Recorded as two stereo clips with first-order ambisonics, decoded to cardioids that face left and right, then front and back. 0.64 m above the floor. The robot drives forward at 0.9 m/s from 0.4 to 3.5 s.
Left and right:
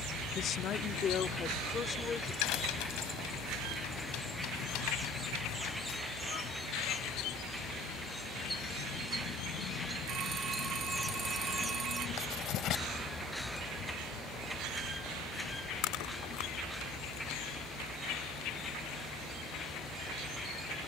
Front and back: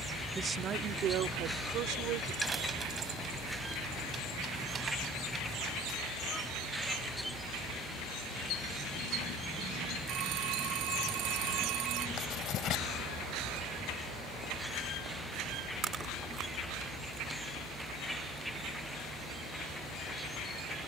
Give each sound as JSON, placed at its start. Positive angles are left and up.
{"t": 0.3, "sound": "a woman speaking", "azimuth_deg": 120}
{"t": 2.4, "sound": "a crack", "azimuth_deg": 100}
{"t": 10.1, "sound": "a phone ringing", "azimuth_deg": -155}
{"t": 12.2, "sound": "writing", "azimuth_deg": 50}
{"t": 15.8, "sound": "chewing", "azimuth_deg": 120}